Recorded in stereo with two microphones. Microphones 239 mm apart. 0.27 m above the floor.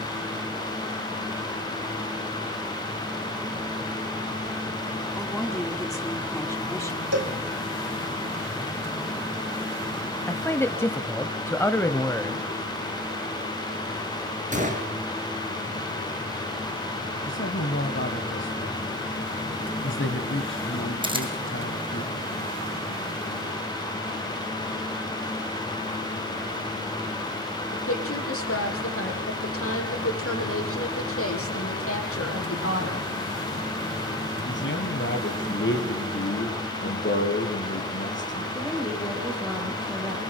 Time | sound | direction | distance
5.2 | a woman speaking | 5° left (ahead or behind) | 6 m
7.1 | a cowbell | 85° right | 4.5 m
10.3 | a man speaking | 10° left (ahead or behind) | 1.3 m
14.5 | a gunshot | 30° right (ahead or behind) | 4.5 m
17.2 | a man speaking | 50° left (ahead or behind) | 1.9 m
21.0 | a camera shutter | 20° right (ahead or behind) | 4.5 m
27.7 | a woman speaking | 60° left (ahead or behind) | 9 m
34.4 | a man speaking | 50° left (ahead or behind) | 6 m
38.5 | a woman speaking | 5° left (ahead or behind) | 6.5 m